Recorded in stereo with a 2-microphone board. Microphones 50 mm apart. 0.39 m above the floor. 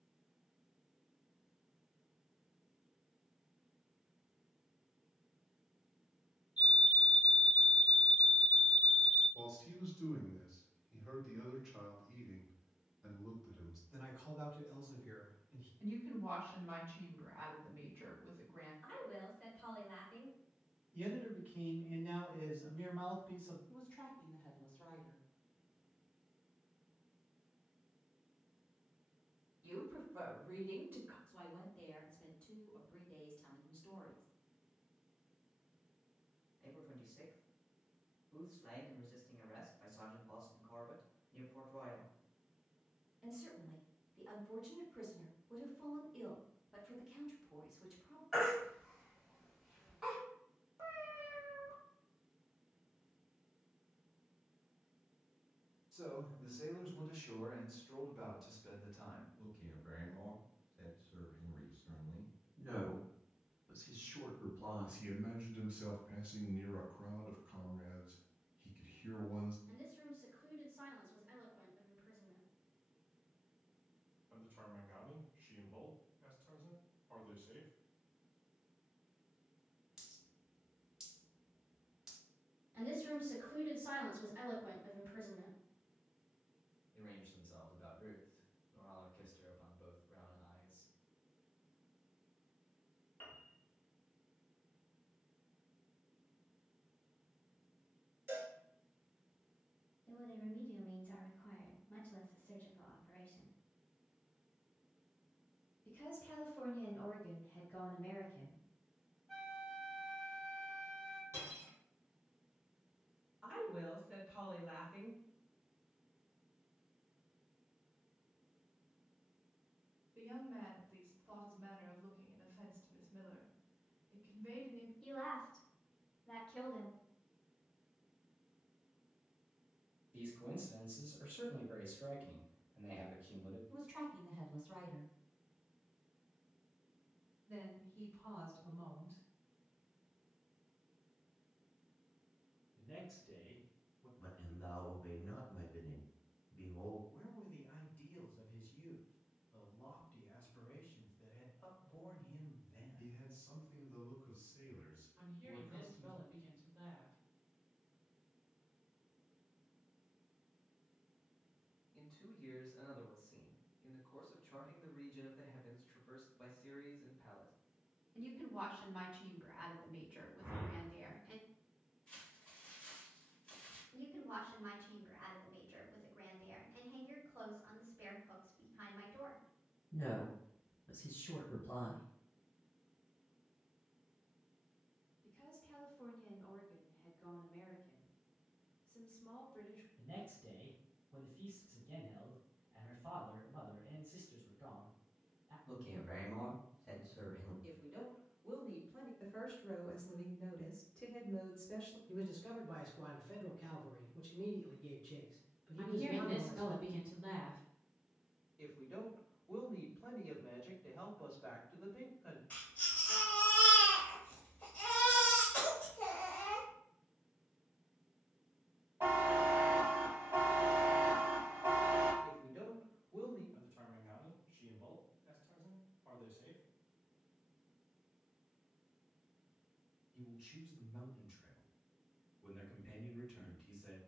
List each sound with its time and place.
6.6 s a fire alarm: 25° right (ahead or behind), 1.8 m
9.3 s a man speaking: 5° right (ahead or behind), 1.1 m
13.9 s a man speaking: 25° right (ahead or behind), 1.7 m
15.8 s a woman speaking: 55° right (ahead or behind), 1.3 m
18.8 s a woman speaking: 5° right (ahead or behind), 1.3 m
20.9 s a man speaking: 35° right (ahead or behind), 1.5 m
23.7 s a woman speaking: 25° left (ahead or behind), 0.9 m
29.6 s a woman speaking: 45° right (ahead or behind), 1.2 m
31.3 s a woman speaking: 20° left (ahead or behind), 0.8 m
36.6 s a man speaking: 5° right (ahead or behind), 1.6 m
43.2 s a woman speaking: 5° right (ahead or behind), 0.8 m
48.3 s a baby crying: 10° right (ahead or behind), 1.2 m
50.8 s a cat meowing: 70° right (ahead or behind), 1.0 m
55.9 s a man speaking: 5° right (ahead or behind), 1.2 m
59.4 s a man speaking: 25° right (ahead or behind), 1.6 m
62.6 s a woman speaking: 40° right (ahead or behind), 1.2 m
64.8 s a man speaking: 20° right (ahead or behind), 1.5 m
69.7 s a woman speaking: 25° right (ahead or behind), 1.4 m
74.3 s a man speaking: 35° right (ahead or behind), 1.2 m
80.0 s a dropped coin: 10° right (ahead or behind), 0.7 m
82.7 s a woman speaking: 45° right (ahead or behind), 1.9 m
86.9 s a man speaking: 30° left (ahead or behind), 1.4 m
93.2 s a piano: 40° left (ahead or behind), 0.6 m
98.3 s a cowbell: 50° right (ahead or behind), 1.1 m
100.1 s a woman speaking: 30° left (ahead or behind), 1.0 m
105.8 s a woman speaking: 35° left (ahead or behind), 1.3 m
109.3 s a flute: centre (ahead or behind), 0.9 m
111.3 s cutlery clinking: 65° right (ahead or behind), 1.5 m
113.4 s a woman speaking: 15° right (ahead or behind), 1.0 m
120.2 s a woman speaking: 40° right (ahead or behind), 1.1 m
125.0 s a woman speaking: 10° left (ahead or behind), 0.8 m
130.1 s a man speaking: 30° right (ahead or behind), 1.6 m
133.7 s a woman speaking: 20° right (ahead or behind), 1.8 m
137.5 s a woman speaking: 50° right (ahead or behind), 1.9 m
142.8 s a man speaking: centre (ahead or behind), 1.4 m
144.2 s a man speaking: 35° left (ahead or behind), 1.1 m
147.1 s a man speaking: 35° left (ahead or behind), 1.0 m
153.0 s a man speaking: 40° right (ahead or behind), 1.9 m
155.2 s a woman speaking: 45° right (ahead or behind), 1.6 m
161.9 s a man speaking: 10° left (ahead or behind), 1.2 m
168.2 s a woman speaking: 25° right (ahead or behind), 1.0 m
170.4 s a whoosh: 75° right (ahead or behind), 1.3 m
172.1 s crumpling: 20° left (ahead or behind), 1.4 m
173.9 s a woman speaking: 55° right (ahead or behind), 1.5 m
179.9 s a woman speaking: 45° left (ahead or behind), 1.1 m
185.2 s a woman speaking: 20° left (ahead or behind), 0.8 m
190.0 s a man speaking: 50° right (ahead or behind), 1.9 m
195.7 s a man speaking: 10° right (ahead or behind), 1.6 m
197.6 s a woman speaking: 20° right (ahead or behind), 1.1 m
199.2 s a woman speaking: 20° left (ahead or behind), 0.8 m
202.1 s a man speaking: centre (ahead or behind), 1.3 m
205.8 s a woman speaking: 25° right (ahead or behind), 0.9 m
208.6 s a woman speaking: 10° right (ahead or behind), 1.5 m
212.5 s a baby crying: 30° left (ahead or behind), 0.9 m
219.0 s a buzzer: 50° right (ahead or behind), 0.7 m
222.2 s a woman speaking: 40° right (ahead or behind), 1.5 m
223.5 s a man speaking: 35° right (ahead or behind), 1.0 m
230.1 s a man speaking: 10° right (ahead or behind), 1.4 m